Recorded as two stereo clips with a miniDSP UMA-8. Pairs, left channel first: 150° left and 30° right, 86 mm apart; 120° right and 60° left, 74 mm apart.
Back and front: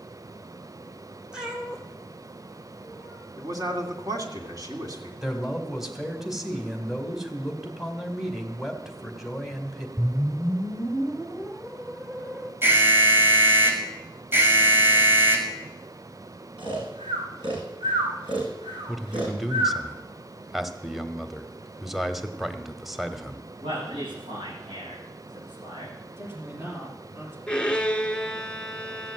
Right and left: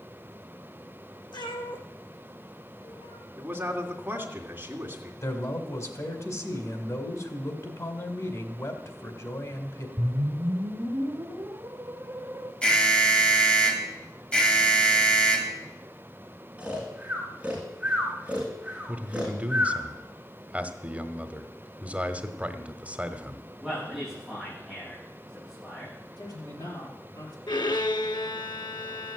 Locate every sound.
1.3 s a cat meowing: 110° right, 1.8 m; by 3.3 s 115° right, 4 m
3.4 s a man speaking: straight ahead, 2.5 m
5.2 s a man speaking: 115° right, 2 m
10.0 s a whoosh: 45° left, 1.1 m
12.6 s an alarm: 60° right, 2.0 m
16.6 s snoring: 15° right, 4.5 m
18.9 s a man speaking: 50° left, 0.9 m
23.6 s a man speaking: 35° right, 10 m
26.2 s a man speaking: 90° right, 4.5 m
27.5 s a violin: 130° right, 0.9 m